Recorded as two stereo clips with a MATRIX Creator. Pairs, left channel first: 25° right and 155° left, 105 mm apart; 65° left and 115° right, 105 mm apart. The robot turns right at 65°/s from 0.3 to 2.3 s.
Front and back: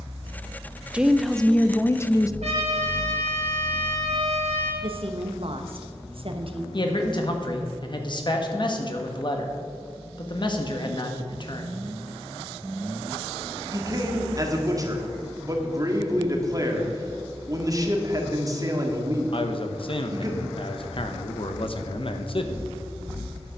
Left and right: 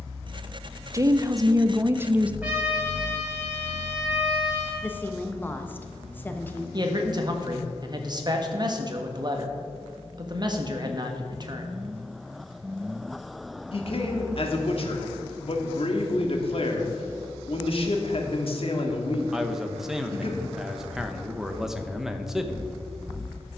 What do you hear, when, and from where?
0.9 s a woman speaking: 135° right, 0.5 m; by 2.3 s 45° right, 0.5 m
2.4 s a trumpet: 170° left, 2.5 m
4.8 s a woman speaking: 135° left, 1.0 m
6.7 s a man speaking: 65° right, 1.4 m
13.7 s a man speaking: 100° left, 1.7 m
19.3 s a man speaking: 25° right, 1.0 m